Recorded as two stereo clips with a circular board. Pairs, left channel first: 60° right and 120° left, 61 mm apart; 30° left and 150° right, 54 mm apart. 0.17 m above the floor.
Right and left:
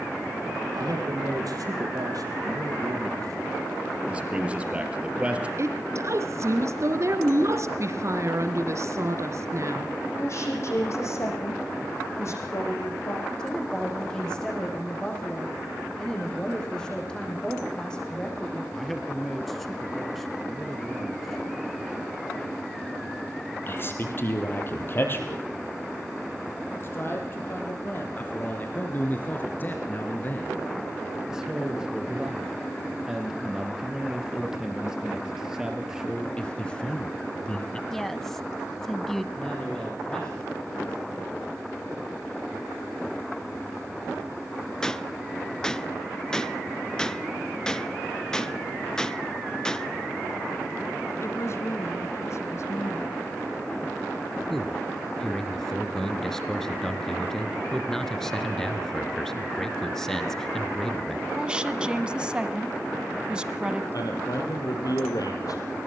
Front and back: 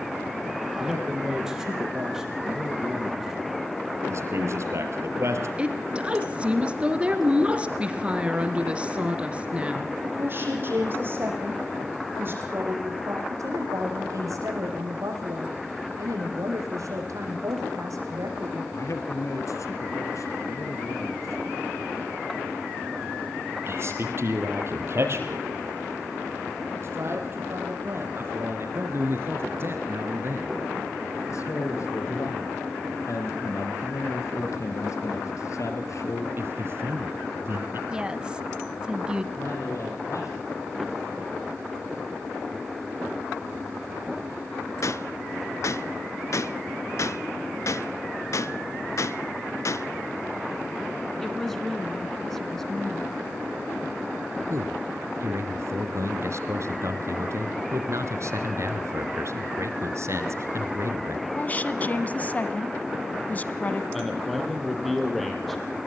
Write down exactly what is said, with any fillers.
Look, you know, it's super fast. I don't blame you. Which brings us back to the question. It does seem as though there must be fire under this sawdust now. Or should James the Second, whose quality cropped in the Bible and settled in the buffalo, and in a wonderfully short time both passed directly? Look, you know, it's super fast. I don't blame you. I speak to you, I can catch you. Strive to find a friend. After all, it won't be when we thought of death now and then. So, we'll be back. And Montana for attendance next Sabbath show if we can. Yes, said Beauty. It was really as it was moving. Who, hearing the foregoing discourse of Don Quixote, would not have set him down for a person of great good sense and great wit? Or should James the Second, whose credit and the plan will be arranged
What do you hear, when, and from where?
0.7 s a man speaking: 130° left, 7 m
4.1 s a man speaking: 175° right, 4 m
5.6 s a woman speaking: 145° left, 2.5 m
10.1 s a woman speaking: 105° right, 7 m
13.3 s a woman speaking: 140° right, 7 m
18.7 s a man speaking: 25° left, 2.5 m
23.7 s a man speaking: 115° right, 4.5 m
26.8 s a man speaking: 110° right, 5 m
28.1 s a man speaking: 115° right, 2.5 m
31.3 s a man speaking: 40° left, 3.5 m
36.4 s a man speaking: 130° right, 1.6 m
37.9 s a woman speaking: 135° right, 1.0 m
39.4 s a man speaking: 15° left, 6.5 m
44.8 s a gunshot: 15° left, 0.7 m
51.2 s a woman speaking: 50° right, 1.9 m
54.5 s a man speaking: 145° right, 2 m
61.3 s a woman speaking: 55° left, 1.2 m
63.9 s a man speaking: 55° right, 5 m